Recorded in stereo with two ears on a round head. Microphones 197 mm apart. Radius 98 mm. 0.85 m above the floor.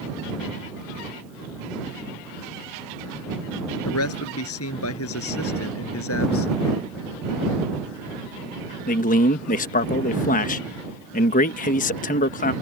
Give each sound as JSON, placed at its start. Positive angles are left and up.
{"t": 3.9, "sound": "a man speaking", "side_deg": 75}
{"t": 8.9, "sound": "a man speaking", "side_deg": 40}